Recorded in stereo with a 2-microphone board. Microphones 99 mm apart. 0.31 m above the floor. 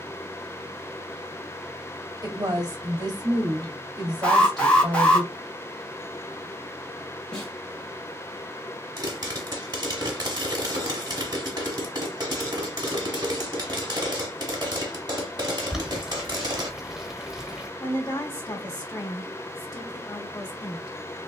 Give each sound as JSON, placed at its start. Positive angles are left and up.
{"t": 2.2, "sound": "a woman speaking", "side_deg": -45, "distance_m": 1.5}
{"t": 4.2, "sound": "an alarm", "side_deg": 10, "distance_m": 1.4}
{"t": 7.3, "sound": "a snare drum", "side_deg": 10, "distance_m": 1.6}
{"t": 9.0, "sound": "a pop", "side_deg": -45, "distance_m": 1.1}
{"t": 15.7, "sound": "boiling", "side_deg": -5, "distance_m": 1.2}
{"t": 17.8, "sound": "a woman speaking", "side_deg": 35, "distance_m": 1.3}